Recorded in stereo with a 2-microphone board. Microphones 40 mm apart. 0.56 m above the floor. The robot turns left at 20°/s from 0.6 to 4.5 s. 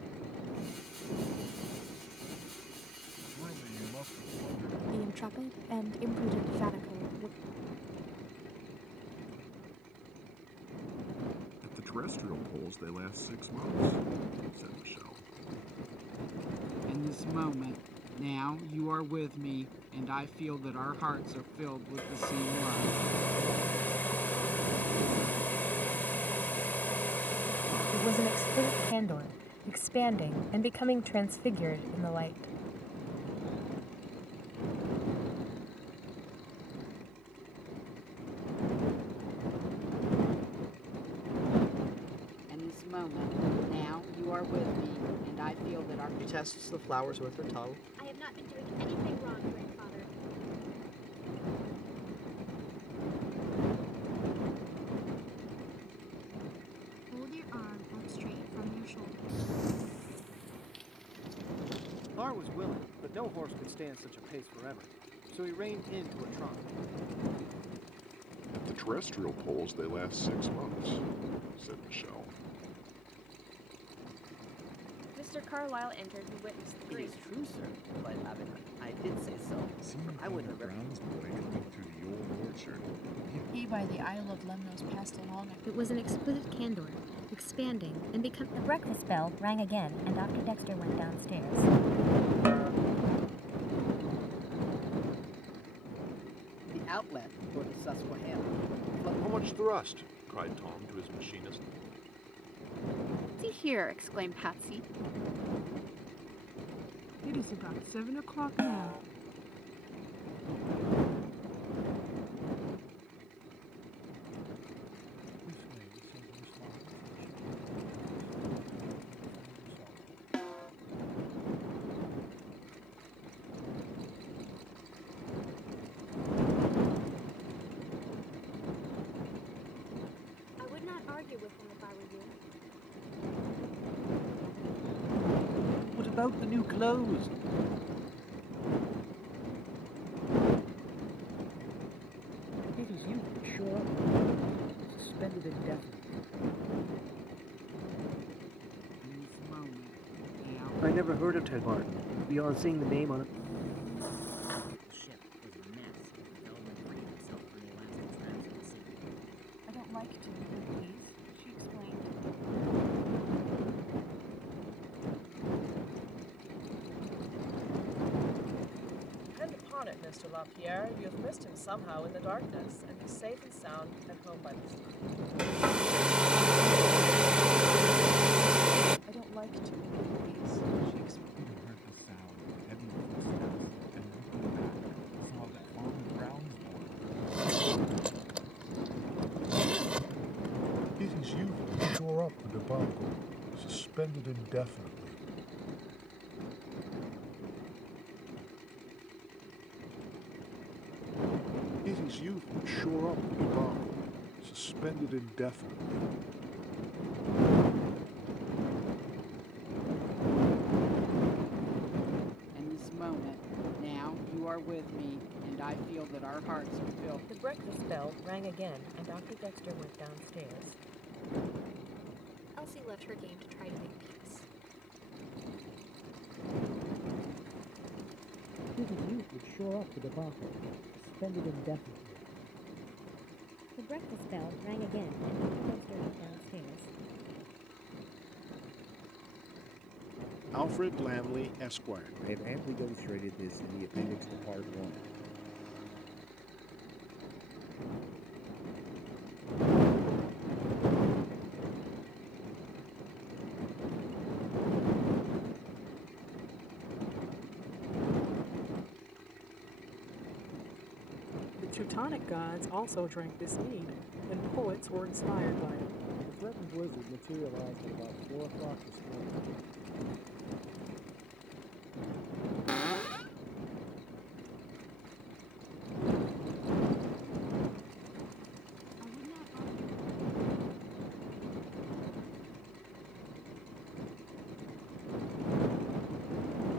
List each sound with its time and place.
3.3 s a man speaking: 30° right (ahead or behind); by 4.8 s 5° right (ahead or behind)
4.9 s a woman speaking: 5° right (ahead or behind)
11.6 s a man speaking: 75° right (ahead or behind)
16.9 s a woman speaking: 15° right (ahead or behind)
22.0 s a hair dryer: 55° left (ahead or behind)
27.9 s a woman speaking: 75° left (ahead or behind)
42.5 s a woman speaking: 25° left (ahead or behind)
46.2 s a man speaking: 30° left (ahead or behind)
48.0 s a woman speaking: 30° left (ahead or behind)
57.1 s a woman speaking: centre (ahead or behind)
59.3 s running footsteps: 10° left (ahead or behind)
62.2 s a man speaking: 45° right (ahead or behind)
68.5 s a man speaking: 35° left (ahead or behind)
75.2 s a woman speaking: 30° right (ahead or behind)
76.9 s a man speaking: 5° left (ahead or behind)
79.8 s a man speaking: centre (ahead or behind)
83.5 s a woman speaking: 5° left (ahead or behind)
85.7 s a woman speaking: centre (ahead or behind)
88.5 s a woman speaking: 50° left (ahead or behind)
92.5 s a snare drum: 80° right
96.7 s a man speaking: 35° left (ahead or behind)
99.2 s a man speaking: 35° right (ahead or behind)
103.4 s a woman speaking: 35° right (ahead or behind)
107.2 s a woman speaking: 35° left (ahead or behind)
108.6 s a snare drum: 65° right (ahead or behind)
115.5 s a man speaking: 65° right (ahead or behind)
120.3 s a snare drum: 25° left (ahead or behind)
130.6 s a woman speaking: 50° left (ahead or behind)
136.0 s a man speaking: 35° left (ahead or behind)
142.8 s a man speaking: 45° left (ahead or behind)
149.0 s a woman speaking: 60° left (ahead or behind)
150.8 s a man speaking: 30° right (ahead or behind)
153.4 s chewing: 65° left (ahead or behind)
154.9 s a man speaking: 80° right
159.7 s a woman speaking: 40° right (ahead or behind)
169.3 s a woman speaking: 5° left (ahead or behind)
175.4 s a hair dryer: 25° right (ahead or behind)
179.1 s a woman speaking: 15° right (ahead or behind)
181.4 s a man speaking: 45° left (ahead or behind)
187.1 s a zipper: 30° right (ahead or behind)
191.0 s a man speaking: 5° right (ahead or behind)
201.8 s a man speaking: 5° right (ahead or behind)
212.6 s a woman speaking: 15° left (ahead or behind)
217.3 s a woman speaking: 45° right (ahead or behind)
222.5 s a woman speaking: 5° left (ahead or behind)
228.8 s a man speaking: 75° left (ahead or behind)
233.8 s a woman speaking: 50° left (ahead or behind)
240.5 s a man speaking: centre (ahead or behind)
242.2 s a man speaking: 75° left (ahead or behind)
243.9 s a microwave: 20° left (ahead or behind)
261.6 s a woman speaking: 60° left (ahead or behind)
266.3 s a man speaking: 75° left (ahead or behind)
272.7 s a cupboard door: 30° left (ahead or behind)
279.0 s a woman speaking: centre (ahead or behind)